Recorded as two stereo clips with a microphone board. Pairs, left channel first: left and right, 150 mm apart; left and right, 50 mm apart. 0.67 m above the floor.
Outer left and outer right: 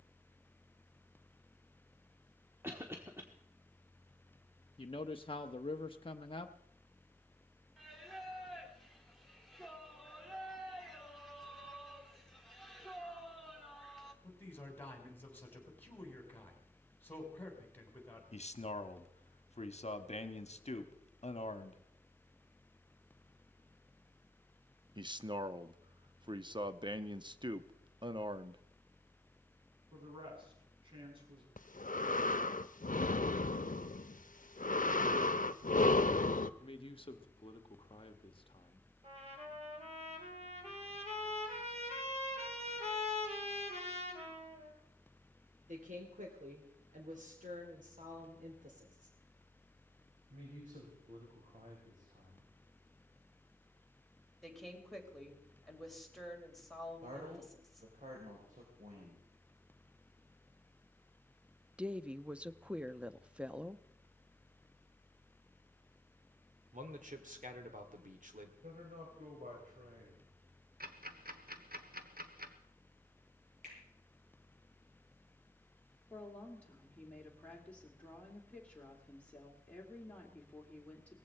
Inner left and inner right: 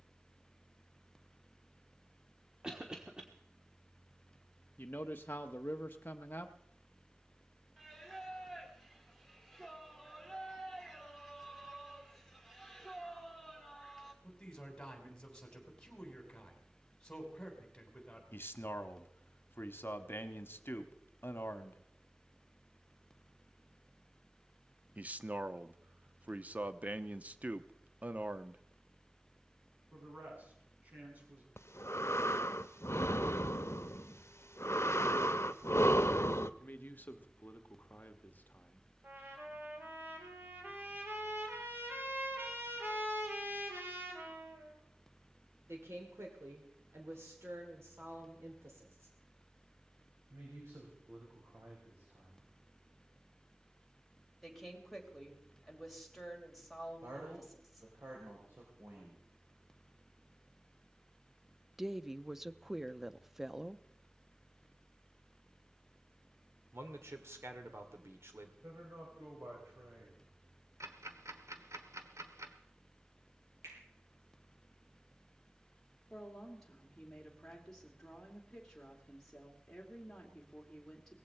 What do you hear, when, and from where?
2.6 s a cough: 15° right (ahead or behind), 1.2 m
4.8 s a man speaking: 35° left (ahead or behind), 0.6 m
7.8 s singing: centre (ahead or behind), 2 m
14.2 s a man speaking: 15° left (ahead or behind), 4 m
18.3 s a man speaking: 45° left (ahead or behind), 1.2 m
24.9 s a man speaking: 30° right (ahead or behind), 0.8 m
29.9 s a man speaking: 35° right (ahead or behind), 7 m
31.6 s breathing: 65° left (ahead or behind), 0.6 m
36.6 s a man speaking: 35° left (ahead or behind), 1.1 m
39.0 s a trumpet: 45° right (ahead or behind), 3.5 m
45.7 s a woman speaking: 60° right (ahead or behind), 2.5 m
50.3 s a man speaking: 60° right (ahead or behind), 4.5 m
54.4 s a woman speaking: centre (ahead or behind), 3 m
57.0 s a man speaking: 55° right (ahead or behind), 3.5 m
61.8 s a woman speaking: 5° right (ahead or behind), 0.5 m
66.7 s a man speaking: 60° right (ahead or behind), 2 m
68.6 s a man speaking: 60° right (ahead or behind), 4 m
70.8 s ticking: 80° right, 1.3 m
73.6 s a finger snap: 70° right (ahead or behind), 9 m
76.1 s a woman speaking: 10° left (ahead or behind), 2.5 m